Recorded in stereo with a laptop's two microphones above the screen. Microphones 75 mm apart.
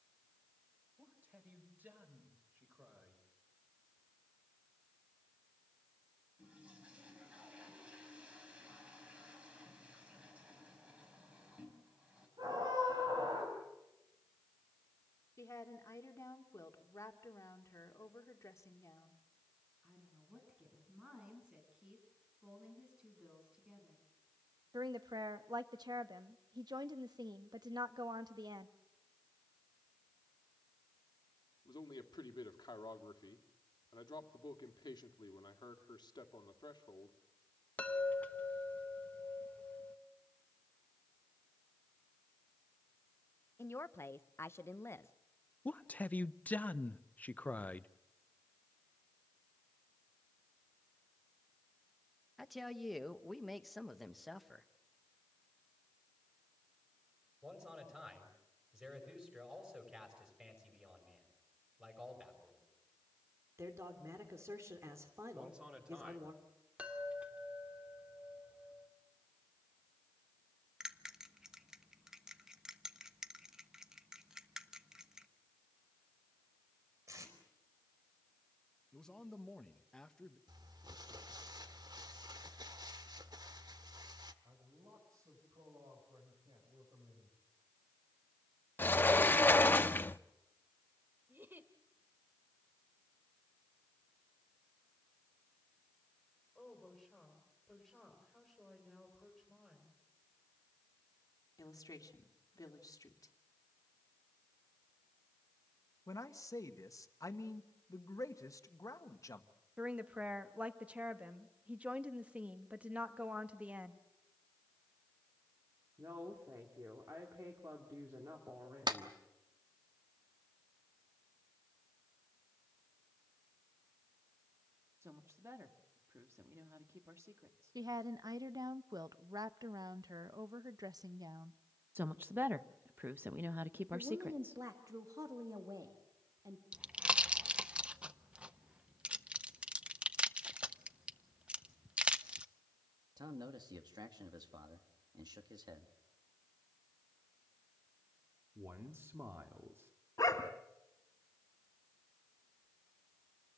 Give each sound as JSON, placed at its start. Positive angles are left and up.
{"t": 1.0, "sound": "a man speaking", "side_deg": -25, "distance_m": 4.5}
{"t": 6.4, "sound": "a toilet flushing", "side_deg": -15, "distance_m": 6.0}
{"t": 12.4, "sound": "a scream", "side_deg": -80, "distance_m": 7.5}
{"t": 15.4, "sound": "a woman speaking", "side_deg": 40, "distance_m": 2.5}
{"t": 19.8, "sound": "a woman speaking", "side_deg": -10, "distance_m": 10.0}
{"t": 24.7, "sound": "a woman speaking", "side_deg": -70, "distance_m": 1.2}
{"t": 31.6, "sound": "a man speaking", "side_deg": 75, "distance_m": 1.9}
{"t": 37.8, "sound": "a chime", "side_deg": 20, "distance_m": 1.3}
{"t": 43.6, "sound": "a woman speaking", "side_deg": 35, "distance_m": 0.7}
{"t": 45.6, "sound": "a man speaking", "side_deg": 20, "distance_m": 0.6}
{"t": 52.4, "sound": "a woman speaking", "side_deg": 0, "distance_m": 0.9}
{"t": 57.4, "sound": "a man speaking", "side_deg": -10, "distance_m": 5.5}
{"t": 63.6, "sound": "a man speaking", "side_deg": -40, "distance_m": 3.0}
{"t": 65.3, "sound": "a man speaking", "side_deg": -10, "distance_m": 2.5}
{"t": 66.8, "sound": "a chime", "side_deg": -15, "distance_m": 3.0}
{"t": 70.8, "sound": "a bell", "side_deg": -5, "distance_m": 1.2}
{"t": 77.1, "sound": "tape being pulled", "side_deg": -45, "distance_m": 4.5}
{"t": 78.9, "sound": "a man speaking", "side_deg": 10, "distance_m": 1.1}
{"t": 80.5, "sound": "crumpling", "side_deg": -70, "distance_m": 1.3}
{"t": 84.4, "sound": "a man speaking", "side_deg": -60, "distance_m": 6.0}
{"t": 88.8, "sound": "a sliding door", "side_deg": 25, "distance_m": 0.5}
{"t": 91.3, "sound": "a giggle", "side_deg": -30, "distance_m": 1.6}
{"t": 96.5, "sound": "a woman speaking", "side_deg": 5, "distance_m": 3.5}
{"t": 101.6, "sound": "a woman speaking", "side_deg": 55, "distance_m": 2.5}
{"t": 106.1, "sound": "a man speaking", "side_deg": 50, "distance_m": 1.3}
{"t": 109.8, "sound": "a woman speaking", "side_deg": -20, "distance_m": 1.1}
{"t": 116.0, "sound": "a woman speaking", "side_deg": -40, "distance_m": 2.5}
{"t": 118.9, "sound": "a clap", "side_deg": -80, "distance_m": 1.4}
{"t": 125.0, "sound": "a woman speaking", "side_deg": -40, "distance_m": 1.4}
{"t": 127.8, "sound": "a woman speaking", "side_deg": -55, "distance_m": 0.7}
{"t": 131.9, "sound": "a woman speaking", "side_deg": -30, "distance_m": 1.0}
{"t": 133.9, "sound": "a woman speaking", "side_deg": -50, "distance_m": 1.8}
{"t": 136.7, "sound": "a pop", "side_deg": -15, "distance_m": 0.6}
{"t": 143.2, "sound": "a man speaking", "side_deg": -70, "distance_m": 1.8}
{"t": 148.6, "sound": "a man speaking", "side_deg": -35, "distance_m": 1.9}
{"t": 150.2, "sound": "a dog barking", "side_deg": 50, "distance_m": 1.7}